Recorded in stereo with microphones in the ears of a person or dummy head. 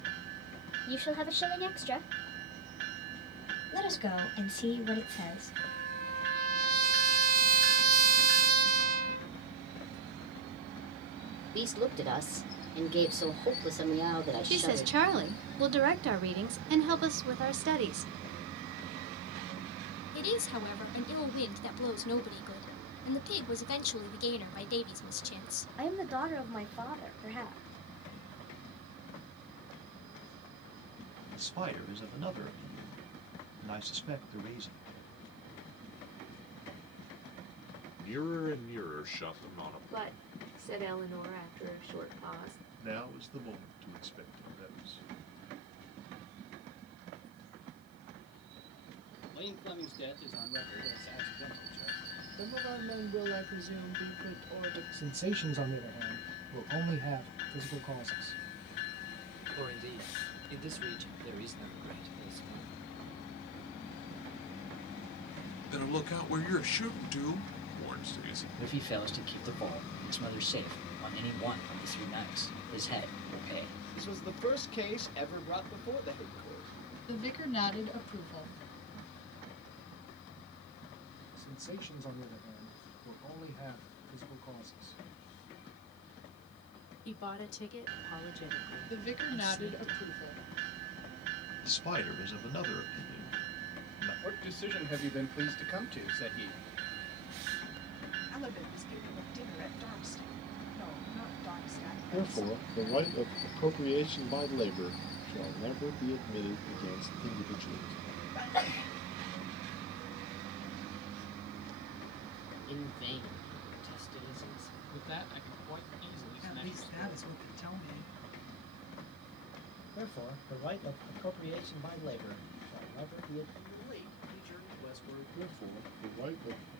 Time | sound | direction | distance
0.9 | a woman speaking | 15° left (ahead or behind) | 0.9 m
3.7 | a woman speaking | 25° left (ahead or behind) | 1.4 m
5.6 | a trumpet | 50° right (ahead or behind) | 0.7 m
11.5 | a woman speaking | 25° right (ahead or behind) | 0.9 m
14.5 | a woman speaking | 65° right (ahead or behind) | 0.5 m
20.1 | a woman speaking | 75° left (ahead or behind) | 0.5 m
25.8 | a woman speaking | 10° right (ahead or behind) | 0.9 m
31.3 | a man speaking | 30° right (ahead or behind) | 1.0 m
38.0 | a man speaking | 85° left | 1.0 m
39.9 | a woman speaking | 15° right (ahead or behind) | 0.7 m
42.8 | a man speaking | 45° right (ahead or behind) | 1.2 m
49.3 | a man speaking | 25° left (ahead or behind) | 0.8 m
52.4 | a woman speaking | 60° right (ahead or behind) | 0.6 m
54.9 | a man speaking | 30° right (ahead or behind) | 0.9 m
59.6 | a man speaking | 50° right (ahead or behind) | 1.1 m
65.7 | a man speaking | 65° left (ahead or behind) | 0.6 m
68.6 | a man speaking | 15° left (ahead or behind) | 1.1 m
73.9 | a man speaking | 30° left (ahead or behind) | 0.7 m
77.1 | a woman speaking | 30° left (ahead or behind) | 1.3 m
81.4 | a man speaking | 20° left (ahead or behind) | 0.7 m
87.0 | a woman speaking | 80° left | 1.0 m
88.9 | a woman speaking | 40° left (ahead or behind) | 0.9 m
91.6 | a man speaking | 30° left (ahead or behind) | 1.3 m
94.2 | a man speaking | centre (ahead or behind) | 1.0 m
98.3 | a woman speaking | centre (ahead or behind) | 1.1 m
102.1 | a man speaking | 25° left (ahead or behind) | 0.6 m
108.3 | a sneeze | 10° left (ahead or behind) | 1.2 m
112.7 | a man speaking | 35° left (ahead or behind) | 1.4 m
114.9 | a man speaking | 25° left (ahead or behind) | 1.4 m
116.4 | a woman speaking | 60° left (ahead or behind) | 1.2 m
120.0 | a man speaking | 25° left (ahead or behind) | 1.2 m
123.6 | a man speaking | 60° left (ahead or behind) | 0.9 m
125.3 | a man speaking | 30° right (ahead or behind) | 1.1 m